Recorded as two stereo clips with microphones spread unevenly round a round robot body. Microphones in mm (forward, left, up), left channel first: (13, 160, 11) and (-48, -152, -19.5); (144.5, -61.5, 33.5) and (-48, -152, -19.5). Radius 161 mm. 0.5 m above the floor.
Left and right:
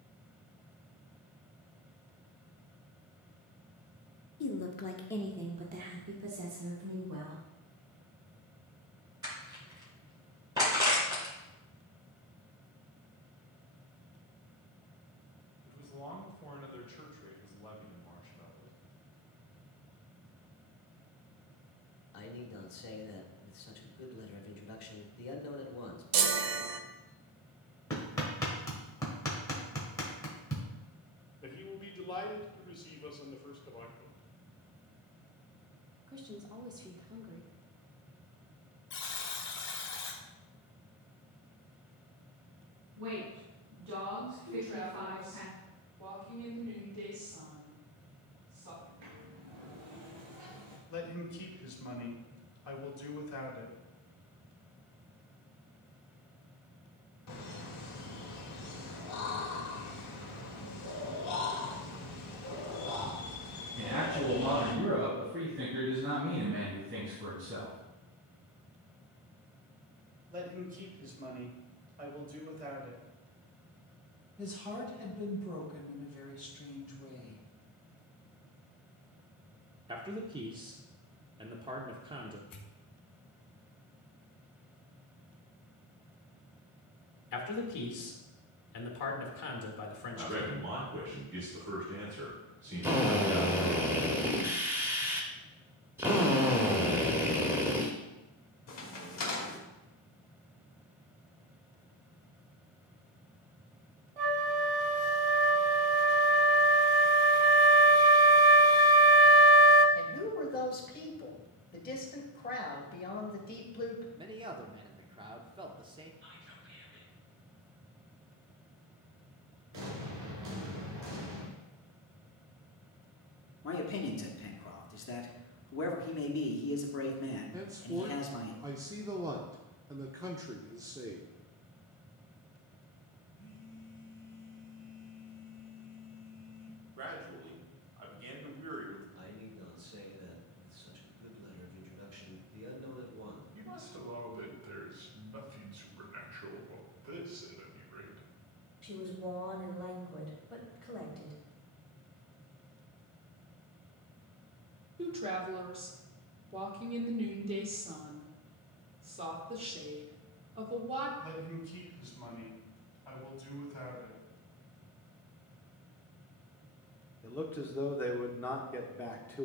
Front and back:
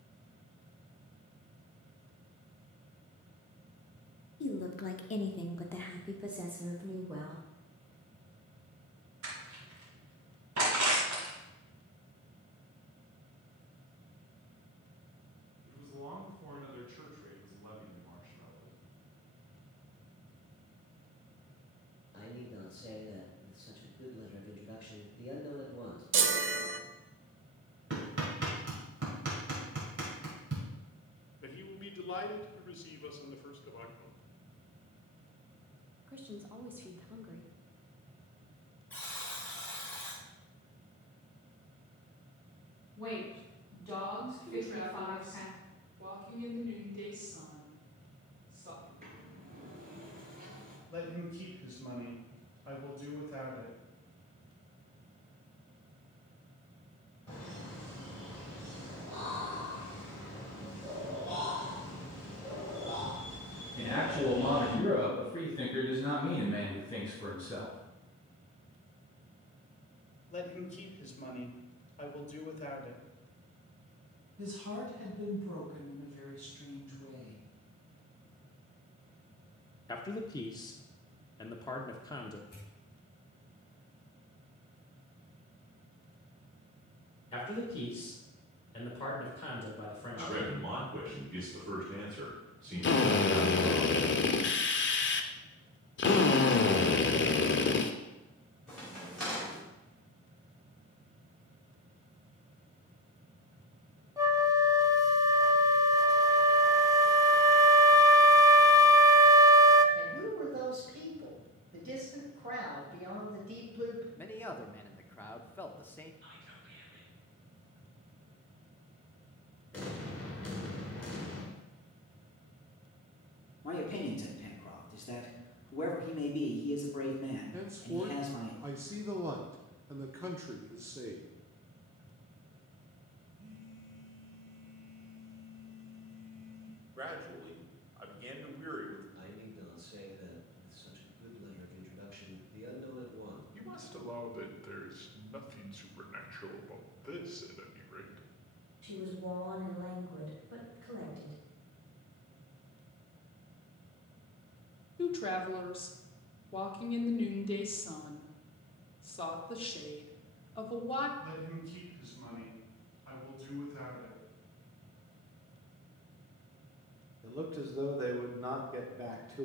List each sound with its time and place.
4.4 s a woman speaking: 60° left, 0.8 m; by 7.4 s 90° right, 1.6 m
9.2 s crushing: straight behind, 3 m
15.7 s a man speaking: 155° left, 2.5 m
22.1 s a man speaking: 105° left, 1.5 m
26.1 s a chime: 125° right, 0.7 m
27.9 s hammering: 160° left, 1.8 m
31.4 s a man speaking: straight ahead, 1.1 m
36.1 s a woman speaking: 145° right, 0.9 m
38.9 s a buzzer: 125° left, 1.3 m
43.0 s a woman speaking: 55° right, 3.5 m
44.5 s a woman speaking: 110° right, 3 m
48.8 s a sliding door: 100° right, 3 m
50.9 s a man speaking: 115° left, 1.9 m
57.3 s laughter: 115° left, 2 m
63.8 s a man speaking: 45° right, 3.5 m
70.3 s a man speaking: 40° right, 1.9 m
74.4 s a woman speaking: 175° left, 2.5 m
79.9 s a man speaking: 60° right, 0.7 m
82.5 s a pop: 110° left, 1.3 m
87.3 s a man speaking: 105° left, 1.7 m
90.2 s a man speaking: 140° right, 2 m
92.8 s a drill: 20° right, 0.9 m
98.7 s a crack: 120° left, 2 m
104.2 s a flute: 75° right, 0.8 m
110.0 s a woman speaking: 145° left, 1.8 m
114.2 s a man speaking: 80° right, 0.6 m
116.2 s whispering: 145° right, 2 m
119.7 s an explosion: 55° right, 2.5 m
123.6 s a man speaking: 85° left, 1.1 m
127.5 s a man speaking: 155° right, 0.7 m
133.4 s a phone buzzing: 165° left, 3.5 m
136.9 s a man speaking: 85° right, 2.5 m
139.2 s a man speaking: 135° right, 2.5 m
143.5 s a man speaking: 70° right, 2 m
148.8 s a woman speaking: 170° left, 3 m
155.0 s a woman speaking: 45° right, 1.3 m
161.2 s a man speaking: 160° left, 4 m
167.2 s a man speaking: 165° left, 0.9 m